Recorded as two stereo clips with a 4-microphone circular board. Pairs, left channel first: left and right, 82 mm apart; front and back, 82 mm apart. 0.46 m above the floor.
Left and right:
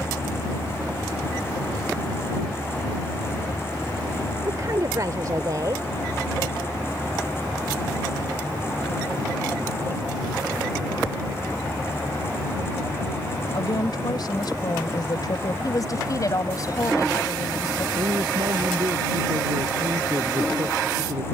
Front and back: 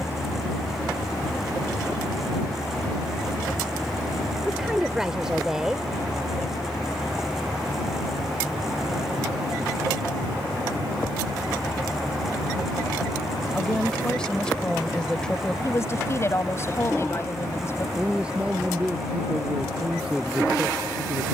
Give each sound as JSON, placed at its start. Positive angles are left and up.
{"t": 4.5, "sound": "a woman speaking", "azimuth_deg": -100}
{"t": 13.6, "sound": "a woman speaking", "azimuth_deg": 80}
{"t": 15.6, "sound": "a woman speaking", "azimuth_deg": 50}
{"t": 17.9, "sound": "a man speaking", "azimuth_deg": -100}